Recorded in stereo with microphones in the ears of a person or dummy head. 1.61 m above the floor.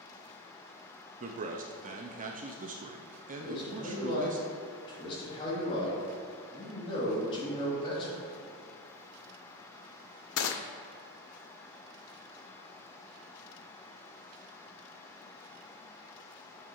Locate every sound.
1.2 s a man speaking: 40° right (ahead or behind), 0.6 m
3.4 s a man speaking: 30° left (ahead or behind), 3 m
10.4 s crushing: 75° left (ahead or behind), 0.7 m